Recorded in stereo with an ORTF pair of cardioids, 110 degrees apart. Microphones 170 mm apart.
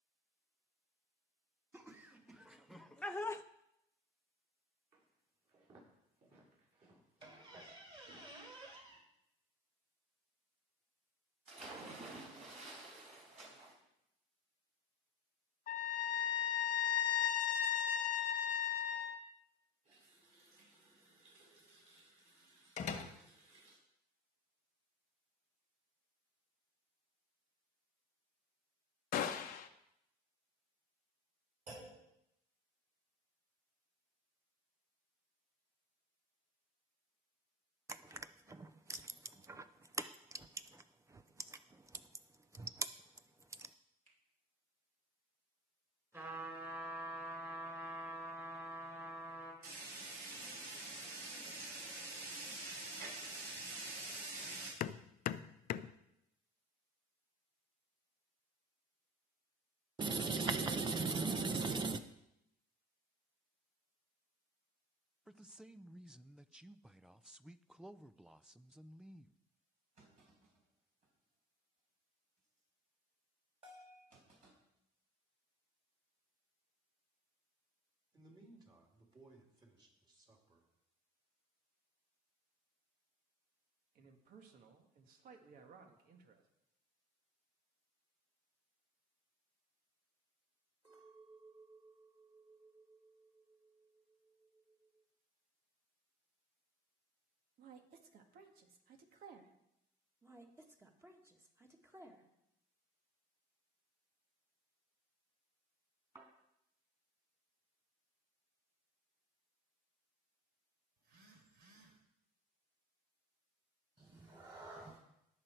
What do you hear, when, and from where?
1.7 s laughter: 15° right, 1.9 m; by 3.4 s 20° left, 0.8 m
4.9 s footsteps: 45° right, 8 m
7.2 s a squeak: 30° right, 2.5 m
11.5 s a splash: 45° right, 4.5 m
15.7 s a trumpet: 50° left, 1.0 m
19.9 s a running tap: 40° right, 7 m
22.8 s a door slam: 45° left, 1.4 m
29.1 s a gunshot: 60° left, 0.9 m
31.7 s a clunk: 50° right, 6 m
37.9 s crushing: 20° right, 0.5 m
44.1 s a finger snap: 50° right, 3 m
46.1 s a trumpet: 15° right, 3.5 m
49.6 s frying: 70° right, 7 m
54.8 s hammering: 60° left, 0.6 m
60.0 s writing: 25° right, 0.7 m
65.3 s a man speaking: 5° right, 0.5 m
70.0 s a clunk: 50° right, 5 m
73.6 s a bell: 35° right, 5 m
78.1 s a man speaking: 25° right, 3 m
84.0 s a man speaking: 60° right, 1.8 m
90.8 s a clink: 25° right, 4 m
97.6 s a woman speaking: 60° right, 1.8 m
100.2 s a woman speaking: 15° right, 2.0 m
106.2 s a thud: 20° right, 4 m
111.0 s a phone buzzing: 70° right, 3 m
114.0 s a cat meowing: 25° right, 4.5 m